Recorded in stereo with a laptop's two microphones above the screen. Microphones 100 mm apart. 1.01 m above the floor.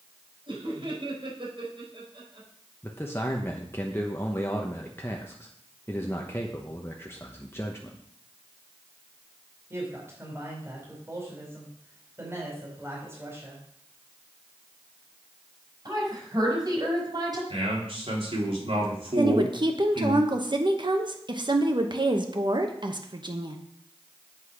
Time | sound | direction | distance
0.5 | laughter | 55° right (ahead or behind) | 4.5 m
2.8 | a man speaking | 25° left (ahead or behind) | 1.0 m
9.7 | a woman speaking | 25° right (ahead or behind) | 4.5 m
15.8 | a woman speaking | 40° right (ahead or behind) | 5.5 m
17.5 | a man speaking | 70° right (ahead or behind) | 3 m
19.2 | a woman speaking | 50° right (ahead or behind) | 1.0 m